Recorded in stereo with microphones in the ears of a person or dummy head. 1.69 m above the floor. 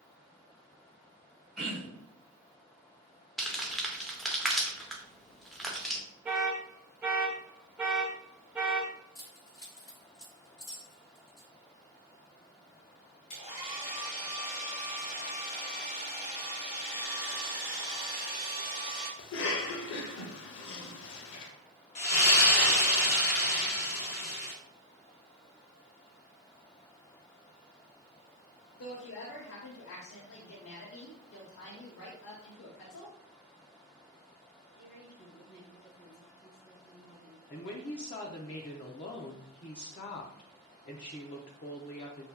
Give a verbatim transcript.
So if you ever happen to accidentally get mad at me, you'll tie me right up into a pretzel. And when he saw the maiden alone, he stopped, and she looked boldly up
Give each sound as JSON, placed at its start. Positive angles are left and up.
{"t": 1.6, "sound": "throat clearing", "side_deg": 0, "distance_m": 1.7}
{"t": 3.4, "sound": "crumpling", "side_deg": 0, "distance_m": 0.8}
{"t": 6.2, "sound": "an alarm", "side_deg": -10, "distance_m": 0.7}
{"t": 9.2, "sound": "keys jangling", "side_deg": 5, "distance_m": 0.5}
{"t": 13.3, "sound": "a hair dryer", "side_deg": 40, "distance_m": 2.5}
{"t": 19.2, "sound": "a cough", "side_deg": 65, "distance_m": 0.6}
{"t": 21.9, "sound": "a splash", "side_deg": 30, "distance_m": 0.9}
{"t": 28.8, "sound": "a woman speaking", "side_deg": 70, "distance_m": 1.1}
{"t": 34.8, "sound": "a woman speaking", "side_deg": 50, "distance_m": 2.0}
{"t": 37.5, "sound": "a woman speaking", "side_deg": 25, "distance_m": 0.6}